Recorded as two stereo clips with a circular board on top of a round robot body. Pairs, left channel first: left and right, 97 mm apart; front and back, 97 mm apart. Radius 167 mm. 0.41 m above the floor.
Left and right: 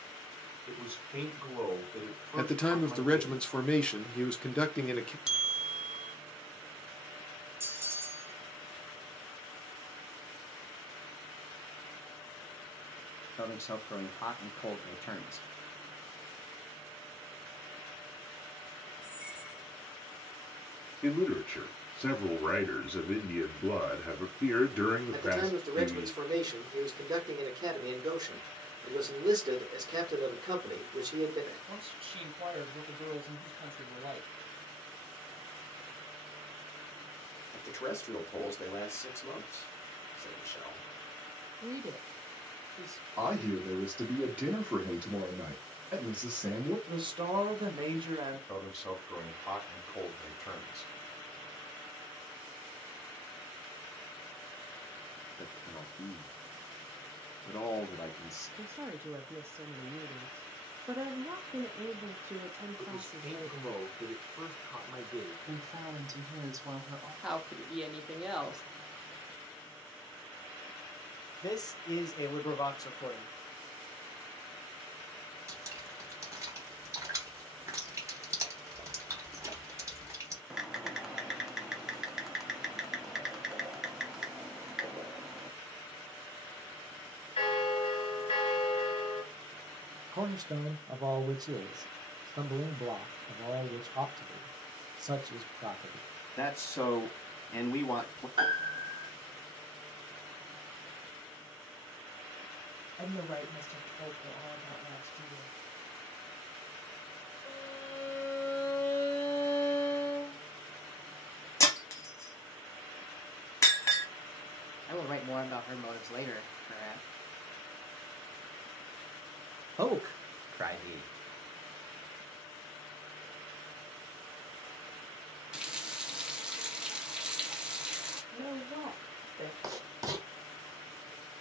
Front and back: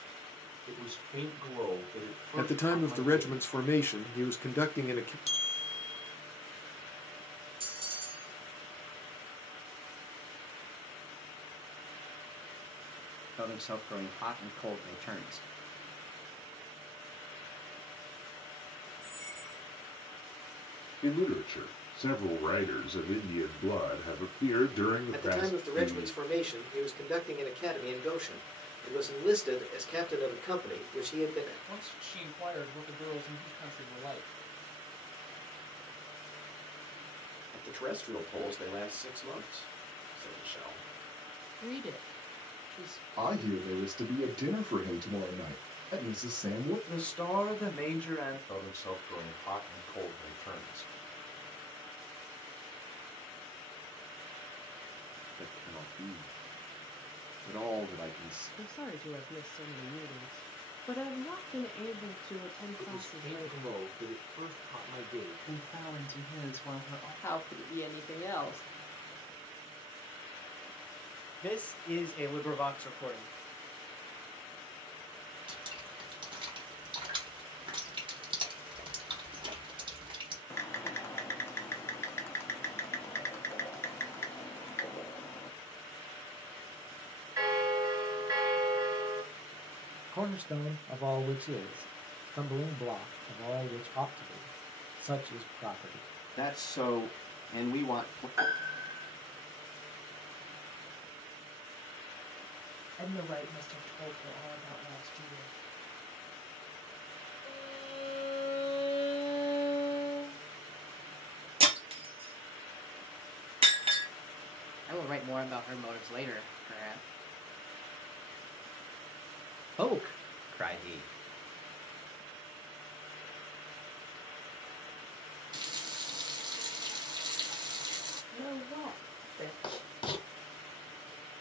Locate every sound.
0.7 s a man speaking: 165° right, 1.9 m
2.4 s a man speaking: 25° left, 0.8 m
5.3 s a bell: 5° right, 0.8 m
7.6 s a bell: 155° right, 0.6 m
13.4 s a man speaking: 105° left, 0.8 m
19.0 s a squeak: 20° right, 0.5 m
21.0 s a man speaking: 15° left, 1.3 m
25.1 s a man speaking: 105° right, 1.8 m
31.7 s a man speaking: 100° right, 1.8 m
37.5 s a man speaking: 120° left, 1.4 m
41.6 s a woman speaking: 100° right, 1.0 m
43.2 s a man speaking: 160° right, 1.5 m
46.9 s a man speaking: 75° right, 1.3 m
48.5 s a man speaking: 5° left, 1.5 m
55.4 s a man speaking: 110° left, 0.8 m
58.6 s a woman speaking: 70° right, 0.8 m
62.8 s a man speaking: 165° right, 2 m
65.5 s a woman speaking: 55° right, 1.0 m
67.2 s a woman speaking: 10° right, 1.0 m
71.4 s a man speaking: 70° left, 0.9 m
75.5 s dripping: 150° right, 1.5 m
80.5 s typing on a keyboard: 10° right, 1.0 m
87.4 s a bell: 120° left, 1.0 m
90.1 s a man speaking: 110° right, 0.9 m
96.4 s a man speaking: 25° left, 1.1 m
98.4 s a piano: 120° right, 1.4 m
103.0 s a woman speaking: 70° left, 1.4 m
107.5 s a violin: 20° left, 0.6 m
111.6 s breaking glass: 150° left, 0.7 m
114.9 s a man speaking: 110° left, 1.0 m
119.8 s a man speaking: 115° right, 0.8 m
125.5 s a running tap: 170° right, 0.9 m
128.3 s a woman speaking: 125° right, 1.8 m
129.6 s writing: 35° right, 0.9 m